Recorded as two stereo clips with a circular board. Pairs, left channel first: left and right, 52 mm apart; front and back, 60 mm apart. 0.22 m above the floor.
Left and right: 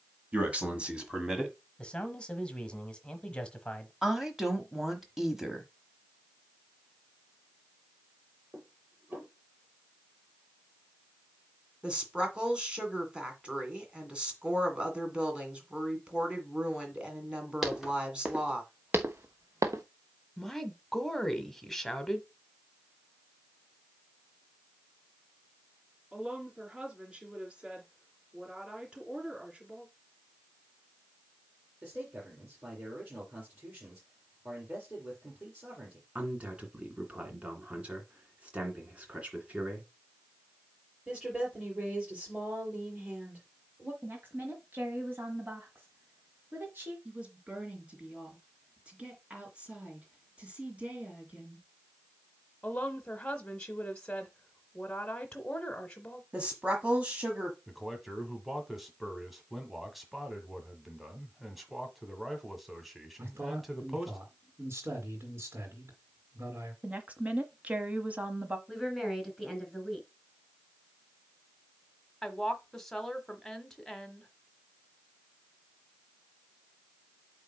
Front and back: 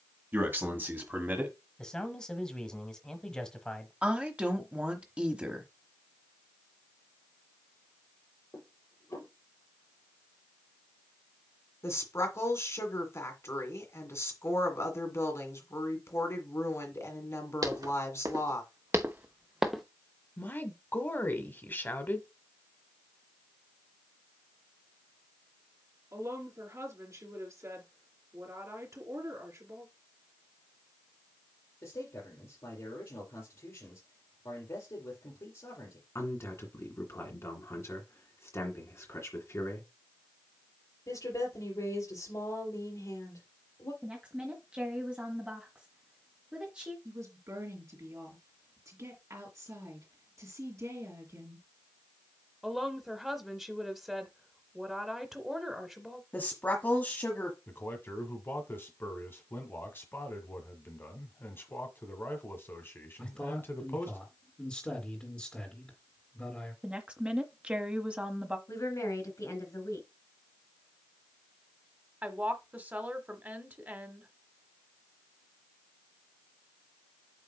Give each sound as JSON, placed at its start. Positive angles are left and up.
{"t": 0.3, "sound": "a man speaking", "azimuth_deg": -140, "distance_m": 2.0}
{"t": 1.8, "sound": "a man speaking", "azimuth_deg": 60, "distance_m": 1.1}
{"t": 4.0, "sound": "a woman speaking", "azimuth_deg": -165, "distance_m": 1.0}
{"t": 8.5, "sound": "dishes clattering", "azimuth_deg": -30, "distance_m": 4.0}
{"t": 11.8, "sound": "a woman speaking", "azimuth_deg": -25, "distance_m": 2.5}
{"t": 17.6, "sound": "footsteps", "azimuth_deg": -175, "distance_m": 2.0}
{"t": 20.4, "sound": "a woman speaking", "azimuth_deg": 10, "distance_m": 1.1}
{"t": 26.1, "sound": "a woman speaking", "azimuth_deg": -160, "distance_m": 3.0}
{"t": 31.8, "sound": "a man speaking", "azimuth_deg": -25, "distance_m": 3.5}
{"t": 36.1, "sound": "a man speaking", "azimuth_deg": -30, "distance_m": 2.0}
{"t": 41.1, "sound": "a woman speaking", "azimuth_deg": -20, "distance_m": 4.5}
{"t": 44.0, "sound": "a woman speaking", "azimuth_deg": -115, "distance_m": 1.6}
{"t": 47.0, "sound": "a woman speaking", "azimuth_deg": -155, "distance_m": 3.5}
{"t": 52.6, "sound": "a woman speaking", "azimuth_deg": 110, "distance_m": 0.9}
{"t": 56.3, "sound": "a woman speaking", "azimuth_deg": -40, "distance_m": 1.2}
{"t": 57.7, "sound": "a man speaking", "azimuth_deg": -5, "distance_m": 1.4}
{"t": 63.2, "sound": "a man speaking", "azimuth_deg": -65, "distance_m": 2.0}
{"t": 66.8, "sound": "a woman speaking", "azimuth_deg": -125, "distance_m": 1.1}
{"t": 68.7, "sound": "a woman speaking", "azimuth_deg": -5, "distance_m": 2.5}
{"t": 72.2, "sound": "a woman speaking", "azimuth_deg": 160, "distance_m": 1.1}